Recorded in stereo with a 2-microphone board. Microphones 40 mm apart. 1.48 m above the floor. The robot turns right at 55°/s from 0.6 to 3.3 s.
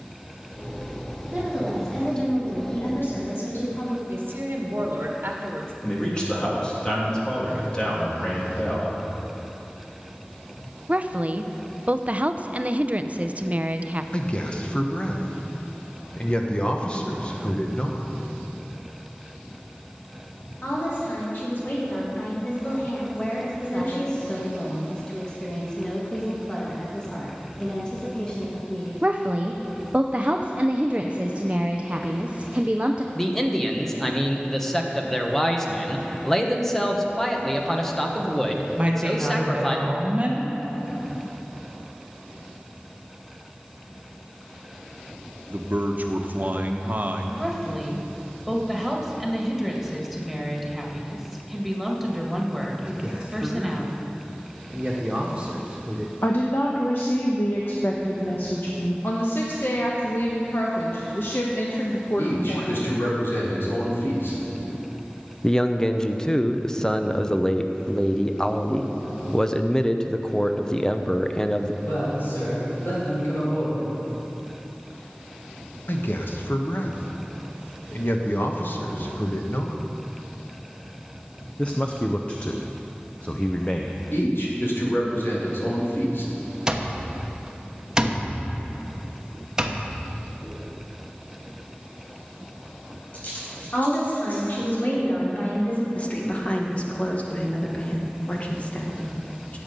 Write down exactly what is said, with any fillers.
When they reached the house, Diamond's father knelt down and rang the bell. Roughly, both the helps and the hindrances to marriage have... I gasped for breath, and yet the officers heard it not. All this time, she was waiting on by an invisible hand, whereas the lashes so long as to experience no pleasing flutter of his heart in anticipation of being... Roughly, both the helps and the hindrances to marriage happiness can be lumped up. The Indians, I mean the sect of their wise men, lay themselves quietly upon a stock of wood, might so sacrifice... The birds were flying high. Roughly, both the helps and the hindrances to marriage happiness can be lumped under one word, personality. And yet the officers put it. I did not receive the expected message. On the sixth day after leaving Carthage, the ship entered the port of Each is to represent his own feats. The young Genji, too, son of the late Lady Aoi, was admitted to the court of the emperor and of the... But, sir, let me come aboard. I gasped for breath, and yet the officers heard it not. This must be looked to, so he remained. Each is to represent his own feats. All this time, she was waiting on by an invisible... The street behind was closed by another man, where she was standing.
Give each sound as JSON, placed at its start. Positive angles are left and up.
{"t": 1.3, "sound": "a woman speaking", "azimuth_deg": -25, "distance_m": 3.5}
{"t": 4.1, "sound": "a woman speaking", "side_deg": -60, "distance_m": 1.8}
{"t": 5.8, "sound": "a man speaking", "side_deg": 20, "distance_m": 3.0}
{"t": 10.9, "sound": "a woman speaking", "side_deg": -35, "distance_m": 0.6}
{"t": 14.1, "sound": "a man speaking", "side_deg": 25, "distance_m": 1.2}
{"t": 20.6, "sound": "a woman speaking", "side_deg": 55, "distance_m": 4.0}
{"t": 23.1, "sound": "a woman speaking", "side_deg": 20, "distance_m": 1.9}
{"t": 29.0, "sound": "a woman speaking", "side_deg": -30, "distance_m": 0.6}
{"t": 33.1, "sound": "a man speaking", "side_deg": 10, "distance_m": 1.3}
{"t": 38.8, "sound": "a woman speaking", "side_deg": -35, "distance_m": 1.4}
{"t": 45.5, "sound": "a man speaking", "side_deg": -45, "distance_m": 0.9}
{"t": 47.4, "sound": "a woman speaking", "side_deg": 0, "distance_m": 2.0}
{"t": 52.9, "sound": "a man speaking", "side_deg": -15, "distance_m": 1.3}
{"t": 56.2, "sound": "a woman speaking", "side_deg": 60, "distance_m": 1.1}
{"t": 59.0, "sound": "a woman speaking", "side_deg": 70, "distance_m": 1.2}
{"t": 62.2, "sound": "a man speaking", "side_deg": 75, "distance_m": 4.0}
{"t": 65.4, "sound": "a man speaking", "side_deg": 15, "distance_m": 0.7}
{"t": 71.8, "sound": "a man speaking", "side_deg": 70, "distance_m": 5.0}
{"t": 75.9, "sound": "a man speaking", "side_deg": 60, "distance_m": 1.3}
{"t": 81.6, "sound": "a man speaking", "side_deg": 30, "distance_m": 0.7}
{"t": 84.1, "sound": "a man speaking", "side_deg": 70, "distance_m": 2.5}
{"t": 86.7, "sound": "an alarm clock", "side_deg": -20, "distance_m": 1.0}
{"t": 90.4, "sound": "a dropped coin", "side_deg": 40, "distance_m": 4.5}
{"t": 93.7, "sound": "a woman speaking", "side_deg": 50, "distance_m": 3.5}
{"t": 96.0, "sound": "a woman speaking", "side_deg": 35, "distance_m": 1.5}